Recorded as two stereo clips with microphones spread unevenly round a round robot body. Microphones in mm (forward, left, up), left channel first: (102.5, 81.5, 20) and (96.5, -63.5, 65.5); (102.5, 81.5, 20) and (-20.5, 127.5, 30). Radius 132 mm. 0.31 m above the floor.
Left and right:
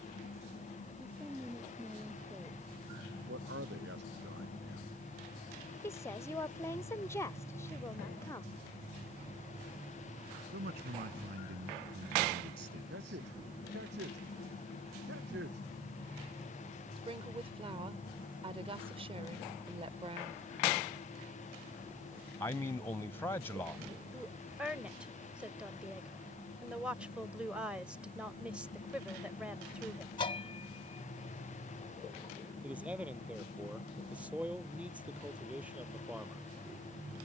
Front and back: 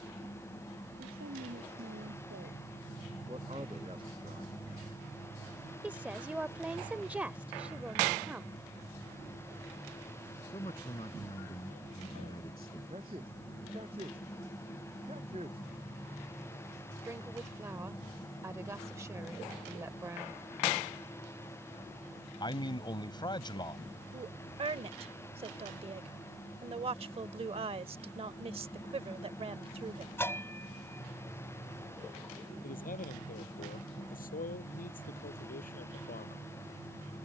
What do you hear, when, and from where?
1.0 s a woman speaking: 175° right
3.3 s a man speaking: 130° right
5.8 s a woman speaking: 80° left
10.5 s a man speaking: 90° right
12.9 s a man speaking: 130° right
17.0 s a woman speaking: 145° right
22.4 s a man speaking: 30° left
24.1 s a woman speaking: 165° left
30.2 s a bell: 50° left
32.6 s a man speaking: 10° right